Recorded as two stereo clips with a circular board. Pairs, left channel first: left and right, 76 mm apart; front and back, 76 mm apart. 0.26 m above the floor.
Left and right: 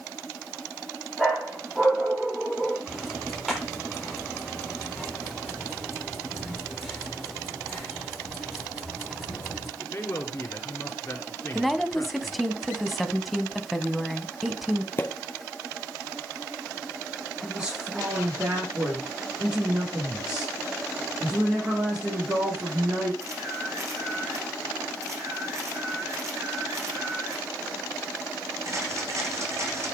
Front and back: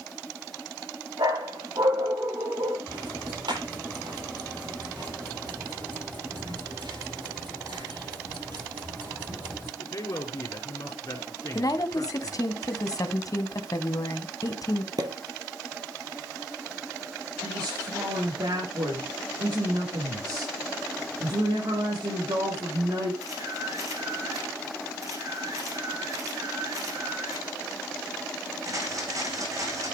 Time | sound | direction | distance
1.2 | a dog barking | 170° right | 5.5 m
2.9 | ticking | 175° right | 8 m
9.8 | a man speaking | 35° left | 4 m
11.5 | a woman speaking | straight ahead | 1.4 m
15.0 | a pop | 150° left | 1.1 m
17.4 | a woman speaking | 165° right | 6.5 m
23.2 | a camera shutter | 140° right | 5 m